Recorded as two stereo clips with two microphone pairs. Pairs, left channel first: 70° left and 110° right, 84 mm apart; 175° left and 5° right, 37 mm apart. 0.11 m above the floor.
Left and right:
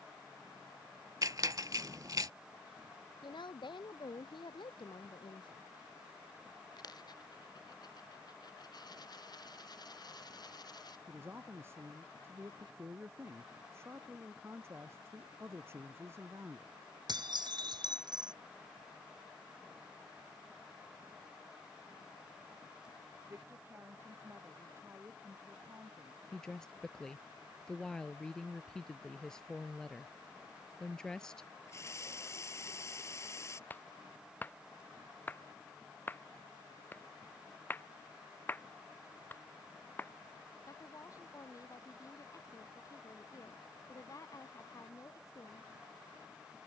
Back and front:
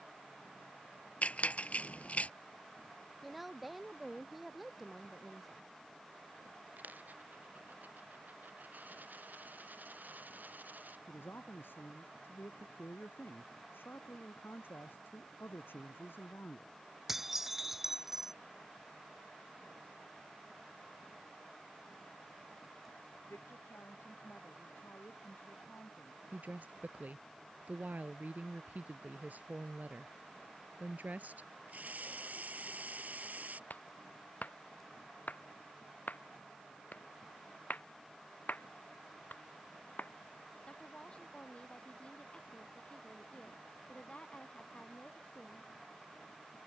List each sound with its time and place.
1.2 s a squeak: 140° right
3.2 s a woman speaking: 85° left
6.8 s a dropped coin: 35° left
11.1 s a man speaking: 170° right
17.1 s dishes clattering: 80° right
23.3 s a woman speaking: 170° right
26.3 s a woman speaking: 10° right
31.7 s a running tap: 25° left
33.7 s a clap: 140° left
40.7 s a woman speaking: 120° left